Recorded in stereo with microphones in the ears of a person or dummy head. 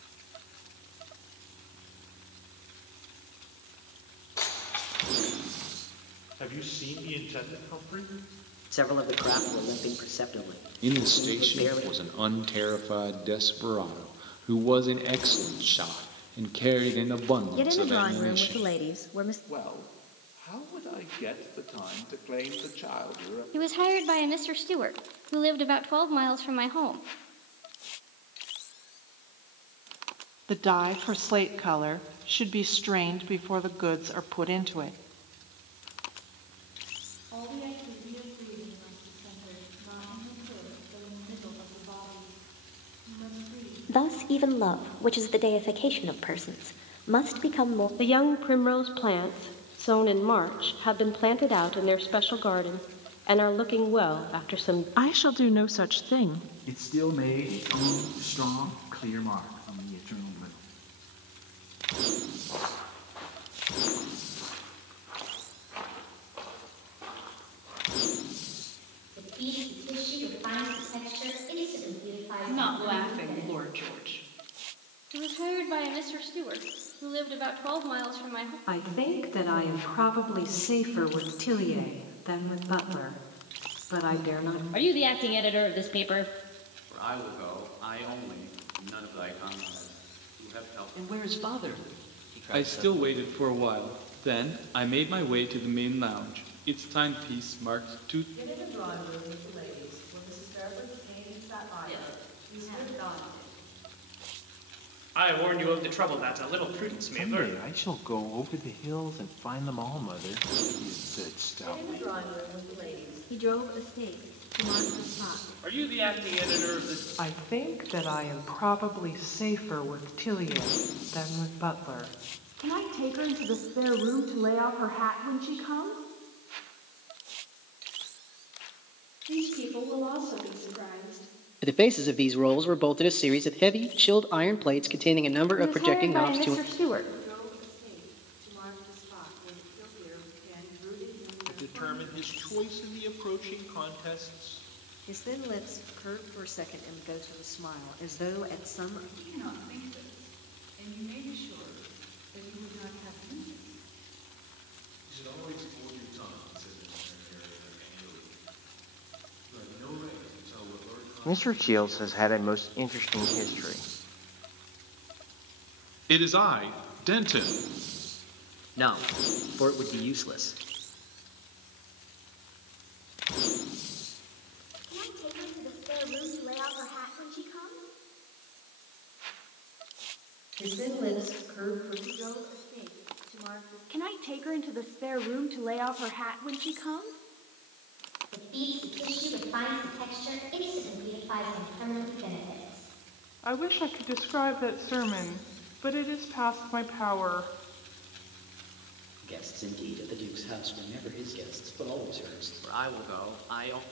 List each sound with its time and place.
4.4 s keys jangling: 20° left (ahead or behind), 1.3 m; by 5.7 s 5° right (ahead or behind), 1.6 m
6.4 s a man speaking: 40° left (ahead or behind), 3 m
8.7 s a man speaking: 85° left, 2 m
10.8 s a man speaking: 25° right (ahead or behind), 1.2 m
17.6 s a woman speaking: 65° left (ahead or behind), 0.7 m
19.5 s a man speaking: 45° left (ahead or behind), 2.5 m
23.5 s a woman speaking: 45° right (ahead or behind), 0.6 m
30.5 s a woman speaking: 30° right (ahead or behind), 0.6 m
37.3 s a woman speaking: 65° right (ahead or behind), 5 m
43.9 s a woman speaking: 40° left (ahead or behind), 0.8 m
48.0 s a woman speaking: 30° left (ahead or behind), 0.9 m
55.0 s a woman speaking: 70° left (ahead or behind), 0.5 m
56.7 s a man speaking: 70° left (ahead or behind), 1.6 m
62.5 s footsteps: 10° left (ahead or behind), 2.5 m; by 67.8 s 15° right (ahead or behind), 9.5 m
69.2 s a woman speaking: 55° right (ahead or behind), 9.5 m
72.5 s a woman speaking: 50° right (ahead or behind), 4 m
75.1 s a woman speaking: 25° right (ahead or behind), 4 m
78.7 s a woman speaking: 75° left (ahead or behind), 3.5 m
84.7 s a woman speaking: 45° left (ahead or behind), 1.1 m
86.9 s a man speaking: 60° right (ahead or behind), 4 m
91.0 s a man speaking: 30° right (ahead or behind), 3.5 m
92.5 s a man speaking: 60° right (ahead or behind), 1.2 m
98.3 s a woman speaking: 70° right (ahead or behind), 10 m
101.8 s a woman speaking: 55° right (ahead or behind), 6 m
105.2 s a man speaking: 55° right (ahead or behind), 3.5 m
107.1 s a man speaking: 15° left (ahead or behind), 1.2 m
111.6 s a woman speaking: 15° right (ahead or behind), 8 m
113.3 s a woman speaking: 75° left (ahead or behind), 2.5 m
115.6 s a woman speaking: 15° right (ahead or behind), 4.5 m
117.2 s a woman speaking: 15° left (ahead or behind), 2.5 m
122.6 s a woman speaking: 75° right (ahead or behind), 2 m
129.3 s a woman speaking: 40° right (ahead or behind), 5.5 m
131.6 s a man speaking: 5° left (ahead or behind), 0.7 m
135.6 s a woman speaking: 15° left (ahead or behind), 1.4 m
137.1 s a woman speaking: 65° right (ahead or behind), 6 m
141.5 s a man speaking: 75° left (ahead or behind), 2.5 m
145.1 s a woman speaking: 55° left (ahead or behind), 1.8 m
149.2 s a woman speaking: 50° right (ahead or behind), 9.5 m
155.1 s a man speaking: 55° right (ahead or behind), 8 m
161.2 s a man speaking: 20° left (ahead or behind), 0.5 m
166.1 s a man speaking: 70° right (ahead or behind), 1.1 m
168.8 s a man speaking: 85° left, 1.2 m
174.9 s a woman speaking: 80° left, 4 m
180.6 s a woman speaking: 15° right (ahead or behind), 9.5 m
182.1 s a woman speaking: 50° right (ahead or behind), 4 m
183.9 s a woman speaking: 10° right (ahead or behind), 1.3 m
188.3 s a woman speaking: 65° right (ahead or behind), 6 m
193.4 s a woman speaking: 15° left (ahead or behind), 1.2 m
199.2 s a man speaking: 50° right (ahead or behind), 5 m
202.6 s a man speaking: 75° right (ahead or behind), 2.5 m